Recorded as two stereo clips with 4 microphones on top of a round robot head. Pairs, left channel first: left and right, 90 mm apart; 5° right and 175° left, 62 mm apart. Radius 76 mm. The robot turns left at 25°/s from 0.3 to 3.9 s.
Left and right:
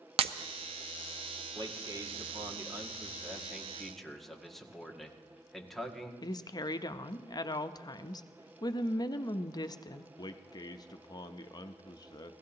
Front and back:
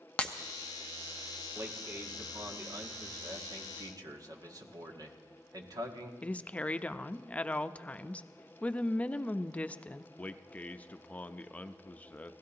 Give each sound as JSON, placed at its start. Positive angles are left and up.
{"t": 0.2, "sound": "breaking glass", "azimuth_deg": -80, "distance_m": 0.6}
{"t": 1.6, "sound": "a man speaking", "azimuth_deg": -125, "distance_m": 2.0}
{"t": 6.2, "sound": "a woman speaking", "azimuth_deg": 60, "distance_m": 0.7}
{"t": 10.2, "sound": "a man speaking", "azimuth_deg": 60, "distance_m": 0.7}